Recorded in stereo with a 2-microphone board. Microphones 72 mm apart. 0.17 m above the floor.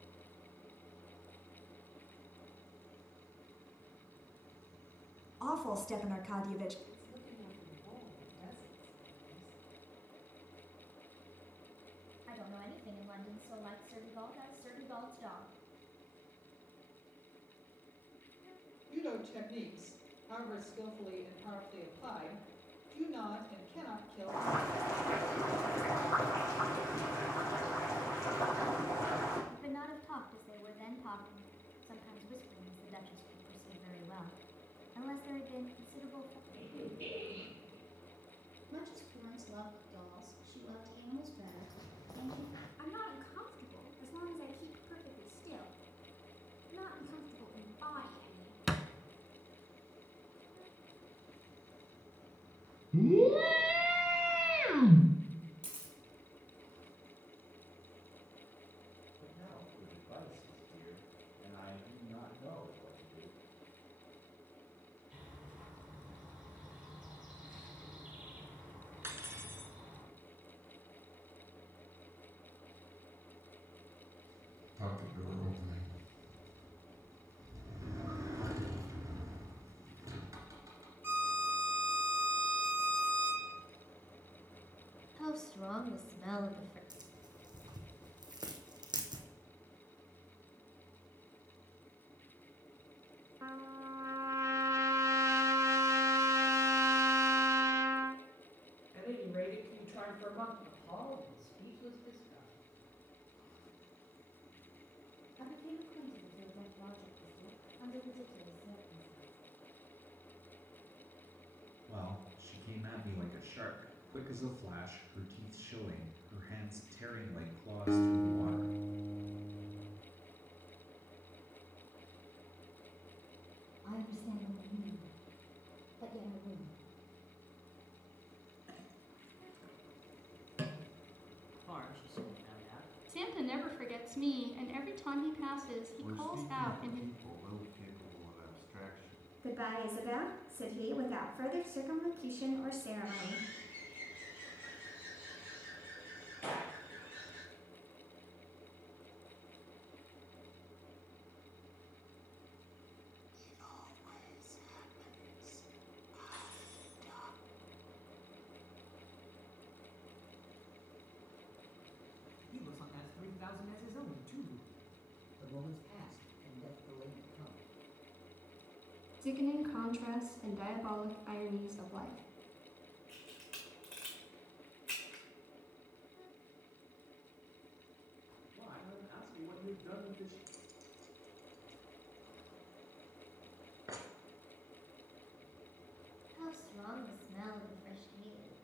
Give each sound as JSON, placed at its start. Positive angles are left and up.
{"t": 5.4, "sound": "a woman speaking", "side_deg": 0, "distance_m": 1.2}
{"t": 6.9, "sound": "a woman speaking", "side_deg": 15, "distance_m": 5.0}
{"t": 12.3, "sound": "a woman speaking", "side_deg": -25, "distance_m": 1.0}
{"t": 18.9, "sound": "a woman speaking", "side_deg": 5, "distance_m": 4.0}
{"t": 24.3, "sound": "boiling", "side_deg": 45, "distance_m": 4.0}
{"t": 29.5, "sound": "a woman speaking", "side_deg": 20, "distance_m": 1.0}
{"t": 36.5, "sound": "a squeak", "side_deg": 25, "distance_m": 3.0}
{"t": 38.7, "sound": "a woman speaking", "side_deg": -55, "distance_m": 2.0}
{"t": 41.5, "sound": "footsteps", "side_deg": 60, "distance_m": 2.0}
{"t": 42.8, "sound": "a woman speaking", "side_deg": 40, "distance_m": 1.5}
{"t": 48.7, "sound": "a thud", "side_deg": -5, "distance_m": 0.6}
{"t": 52.9, "sound": "a scream", "side_deg": -10, "distance_m": 1.3}
{"t": 55.6, "sound": "a camera shutter", "side_deg": 15, "distance_m": 3.0}
{"t": 59.2, "sound": "a man speaking", "side_deg": 45, "distance_m": 3.0}
{"t": 65.1, "sound": "a bird", "side_deg": -10, "distance_m": 3.0}
{"t": 69.0, "sound": "cutlery clinking", "side_deg": -35, "distance_m": 1.1}
{"t": 74.3, "sound": "a sliding door", "side_deg": -50, "distance_m": 2.0}
{"t": 81.0, "sound": "a violin", "side_deg": -35, "distance_m": 1.3}
{"t": 85.2, "sound": "a woman speaking", "side_deg": 10, "distance_m": 1.2}
{"t": 86.9, "sound": "tearing paper", "side_deg": -85, "distance_m": 1.3}
{"t": 93.4, "sound": "a trumpet", "side_deg": -50, "distance_m": 0.6}
{"t": 98.9, "sound": "a woman speaking", "side_deg": 30, "distance_m": 4.0}
{"t": 100.6, "sound": "a man speaking", "side_deg": 55, "distance_m": 3.0}
{"t": 105.4, "sound": "a woman speaking", "side_deg": 55, "distance_m": 3.5}
{"t": 111.9, "sound": "a man speaking", "side_deg": -40, "distance_m": 2.0}
{"t": 117.9, "sound": "a guitar", "side_deg": 45, "distance_m": 0.7}
{"t": 123.8, "sound": "a woman speaking", "side_deg": 50, "distance_m": 4.5}
{"t": 128.7, "sound": "a clink", "side_deg": -30, "distance_m": 1.0}
{"t": 131.7, "sound": "a man speaking", "side_deg": 5, "distance_m": 1.5}
{"t": 133.1, "sound": "a woman speaking", "side_deg": -10, "distance_m": 1.2}
{"t": 136.0, "sound": "a man speaking", "side_deg": -20, "distance_m": 1.6}
{"t": 139.4, "sound": "a woman speaking", "side_deg": -35, "distance_m": 2.0}
{"t": 143.1, "sound": "a bird", "side_deg": 30, "distance_m": 3.0}
{"t": 146.4, "sound": "a gunshot", "side_deg": 30, "distance_m": 3.5}
{"t": 153.3, "sound": "whispering", "side_deg": 10, "distance_m": 1.3}
{"t": 156.3, "sound": "cutlery clinking", "side_deg": 35, "distance_m": 4.5}
{"t": 162.5, "sound": "a man speaking", "side_deg": 35, "distance_m": 1.2}
{"t": 165.4, "sound": "a man speaking", "side_deg": -5, "distance_m": 3.5}
{"t": 169.2, "sound": "a woman speaking", "side_deg": -10, "distance_m": 1.6}
{"t": 173.1, "sound": "a camera shutter", "side_deg": 10, "distance_m": 4.0}
{"t": 178.6, "sound": "a man speaking", "side_deg": -50, "distance_m": 2.0}
{"t": 180.5, "sound": "keys jangling", "side_deg": -55, "distance_m": 1.3}
{"t": 186.3, "sound": "a woman speaking", "side_deg": -15, "distance_m": 1.7}